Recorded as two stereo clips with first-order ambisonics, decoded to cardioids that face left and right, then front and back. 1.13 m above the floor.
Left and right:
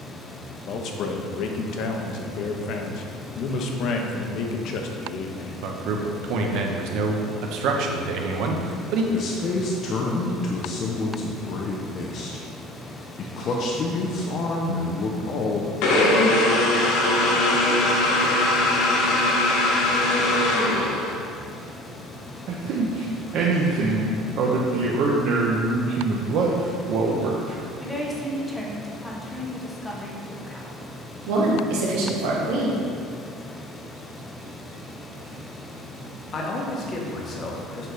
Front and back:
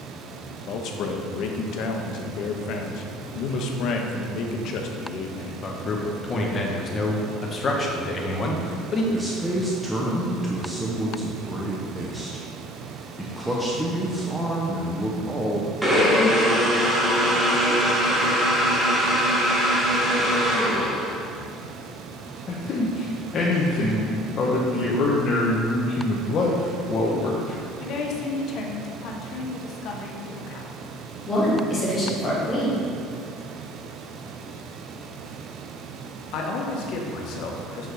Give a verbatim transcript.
Salt Spring, Reiki Talents, and Bear Fence. Luma Sprang from Aiken Chester. A group of twenty men was no obstruction to anyone, but he his face turned to a semblance of grave haste. He clutched the youth's arm and looked all. I think anything out of the ordinary routine of life will work. Very soon turned upon turning the discovery to the crowd. One is sufficient for a queen. I always give myself a Christmas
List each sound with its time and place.
0.7 s a man speaking: 45° left, 0.7 m
5.6 s a man speaking: 65° right, 0.8 m
9.1 s a man speaking: 100° left, 0.5 m
15.8 s a blender: 95° left, 1.2 m
22.5 s a man speaking: 55° right, 0.6 m
27.8 s a woman speaking: 10° left, 0.6 m
31.3 s a woman speaking: 70° right, 1.5 m
36.3 s a man speaking: 30° left, 0.9 m